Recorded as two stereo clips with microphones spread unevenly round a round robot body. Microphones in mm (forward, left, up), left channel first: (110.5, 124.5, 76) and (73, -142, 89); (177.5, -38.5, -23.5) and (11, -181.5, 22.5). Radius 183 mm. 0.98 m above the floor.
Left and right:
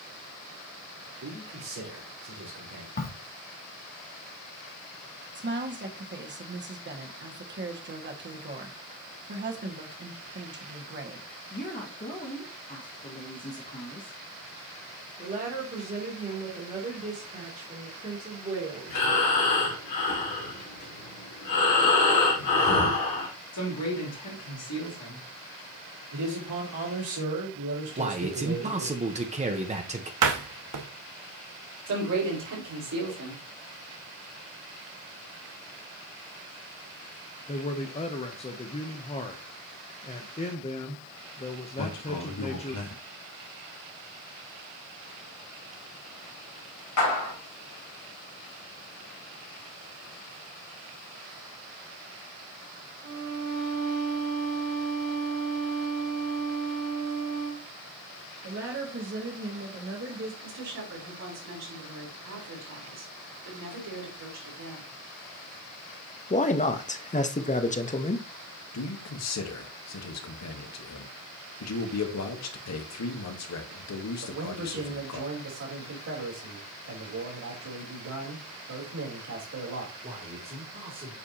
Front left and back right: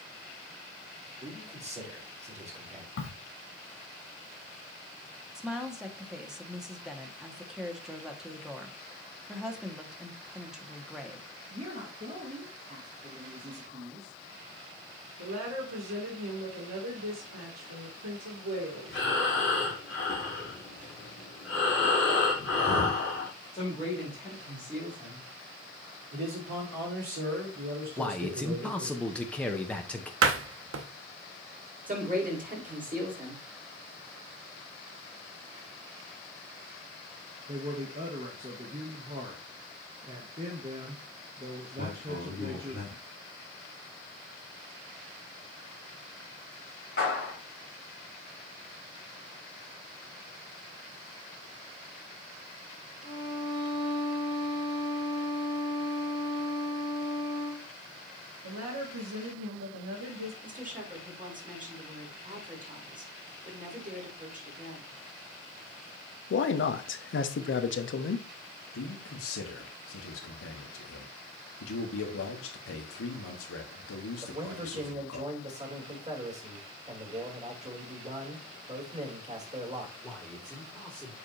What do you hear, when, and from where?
1.2 s a man speaking: 80° right, 4 m
3.0 s a crack: 25° left, 1.2 m
5.3 s a woman speaking: 50° right, 1.8 m
11.5 s a woman speaking: 145° left, 2.0 m
15.2 s a woman speaking: 165° right, 2.5 m
18.9 s breathing: 115° left, 3 m
23.5 s a man speaking: 115° left, 3 m
26.1 s a man speaking: 115° right, 4.5 m
28.0 s a man speaking: 35° right, 1.0 m
30.2 s a door slam: 130° right, 0.7 m
31.9 s a man speaking: 85° right, 4 m
37.5 s a man speaking: 145° left, 0.6 m
41.8 s a man speaking: 100° left, 1.6 m
47.0 s a clap: 100° left, 3 m
53.0 s a violin: 110° right, 4 m
58.4 s a woman speaking: 150° right, 1.8 m
60.4 s a woman speaking: 85° right, 4 m
66.3 s a man speaking: 20° left, 1.0 m
68.7 s a man speaking: 65° left, 1.3 m
74.2 s a man speaking: 80° right, 3.5 m
80.0 s a man speaking: 40° right, 2.5 m